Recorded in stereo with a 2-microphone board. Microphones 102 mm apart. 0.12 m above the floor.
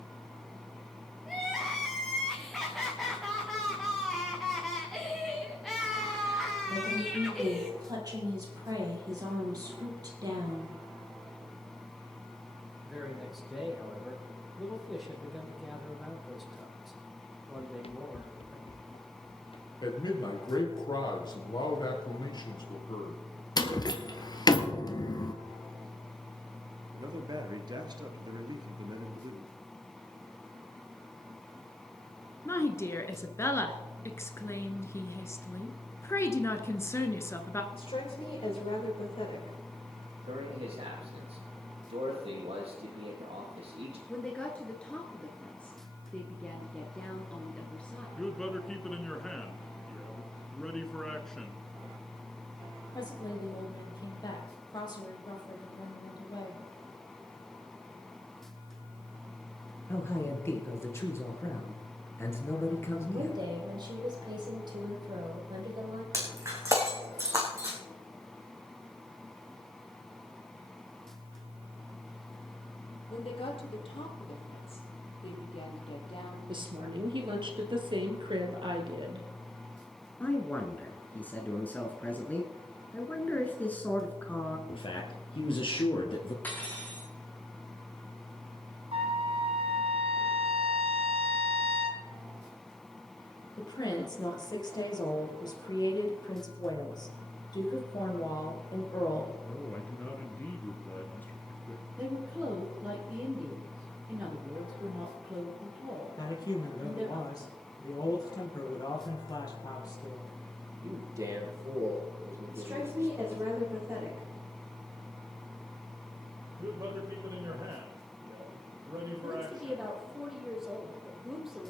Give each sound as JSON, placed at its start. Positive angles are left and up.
{"t": 1.3, "sound": "crying", "side_deg": 0, "distance_m": 3.5}
{"t": 6.7, "sound": "a woman speaking", "side_deg": -40, "distance_m": 4.0}
{"t": 12.8, "sound": "a man speaking", "side_deg": 0, "distance_m": 4.5}
{"t": 17.6, "sound": "running footsteps", "side_deg": 80, "distance_m": 0.6}
{"t": 19.8, "sound": "a man speaking", "side_deg": 45, "distance_m": 3.0}
{"t": 23.6, "sound": "a door slam", "side_deg": 45, "distance_m": 1.3}
{"t": 26.9, "sound": "a man speaking", "side_deg": -45, "distance_m": 1.7}
{"t": 32.5, "sound": "a woman speaking", "side_deg": 25, "distance_m": 1.4}
{"t": 37.7, "sound": "a woman speaking", "side_deg": 75, "distance_m": 6.5}
{"t": 40.3, "sound": "a man speaking", "side_deg": -75, "distance_m": 4.5}
{"t": 44.1, "sound": "a woman speaking", "side_deg": 10, "distance_m": 1.6}
{"t": 48.2, "sound": "a man speaking", "side_deg": 5, "distance_m": 1.1}
{"t": 52.9, "sound": "a woman speaking", "side_deg": 45, "distance_m": 3.5}
{"t": 59.9, "sound": "a man speaking", "side_deg": 25, "distance_m": 3.0}
{"t": 63.1, "sound": "a woman speaking", "side_deg": -50, "distance_m": 4.5}
{"t": 66.1, "sound": "breaking glass", "side_deg": -30, "distance_m": 4.0}
{"t": 73.1, "sound": "a woman speaking", "side_deg": 65, "distance_m": 3.5}
{"t": 76.5, "sound": "a woman speaking", "side_deg": -55, "distance_m": 2.5}
{"t": 80.2, "sound": "a man speaking", "side_deg": 15, "distance_m": 1.4}
{"t": 84.7, "sound": "a man speaking", "side_deg": 60, "distance_m": 2.5}
{"t": 86.4, "sound": "cutlery clinking", "side_deg": 15, "distance_m": 6.0}
{"t": 88.9, "sound": "a trumpet", "side_deg": -75, "distance_m": 1.4}
{"t": 93.6, "sound": "a woman speaking", "side_deg": 45, "distance_m": 3.0}
{"t": 99.4, "sound": "a man speaking", "side_deg": 20, "distance_m": 1.5}
{"t": 102.0, "sound": "a woman speaking", "side_deg": -15, "distance_m": 3.0}
{"t": 106.2, "sound": "a man speaking", "side_deg": 40, "distance_m": 3.5}
{"t": 110.8, "sound": "a man speaking", "side_deg": -30, "distance_m": 3.5}
{"t": 112.5, "sound": "a woman speaking", "side_deg": -25, "distance_m": 7.0}
{"t": 116.6, "sound": "a man speaking", "side_deg": -40, "distance_m": 4.0}
{"t": 119.2, "sound": "a woman speaking", "side_deg": -5, "distance_m": 3.0}